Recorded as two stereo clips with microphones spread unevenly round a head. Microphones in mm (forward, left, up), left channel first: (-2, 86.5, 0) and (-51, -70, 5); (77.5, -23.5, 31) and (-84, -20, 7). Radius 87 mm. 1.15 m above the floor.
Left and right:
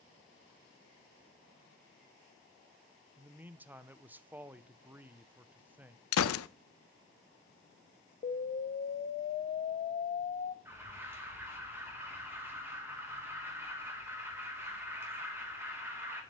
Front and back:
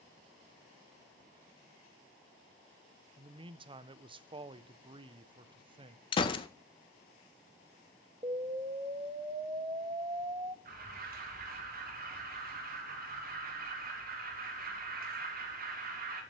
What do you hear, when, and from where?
3.2 s a man speaking: 175° left, 0.6 m
6.1 s a gunshot: 65° left, 0.6 m
8.2 s an explosion: 110° left, 0.5 m
10.7 s an alarm: 175° left, 2.5 m